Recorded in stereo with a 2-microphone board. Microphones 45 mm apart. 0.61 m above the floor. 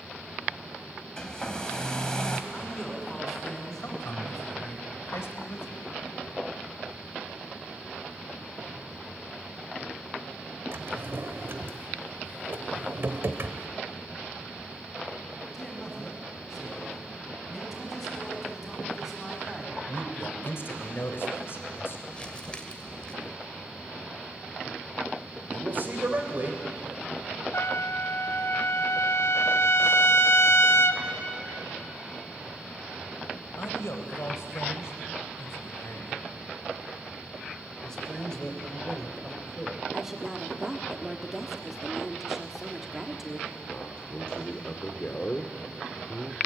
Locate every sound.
1.2 s a hair dryer: 15° left (ahead or behind), 1.6 m
2.5 s a man speaking: 10° left (ahead or behind), 6 m
3.8 s a man speaking: 70° left (ahead or behind), 2.5 m
10.7 s a drawer: 60° right (ahead or behind), 1.3 m
15.5 s a man speaking: 5° right (ahead or behind), 5.5 m
19.9 s a man speaking: 55° left (ahead or behind), 3 m
22.1 s crumpling: 25° left (ahead or behind), 1.7 m
25.5 s a man speaking: 45° right (ahead or behind), 3 m
27.5 s a trumpet: 85° left, 1.1 m
33.5 s a man speaking: 70° left (ahead or behind), 3.5 m
37.8 s a man speaking: 15° left (ahead or behind), 3 m
39.9 s a woman speaking: 5° right (ahead or behind), 1.4 m
43.7 s a man speaking: 30° left (ahead or behind), 1.7 m